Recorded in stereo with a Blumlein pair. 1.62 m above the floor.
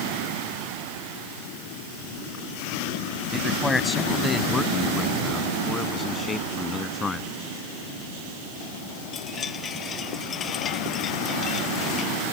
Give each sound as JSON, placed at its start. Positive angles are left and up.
{"t": 3.3, "sound": "a man speaking", "azimuth_deg": 5}
{"t": 9.1, "sound": "a chime", "azimuth_deg": 25}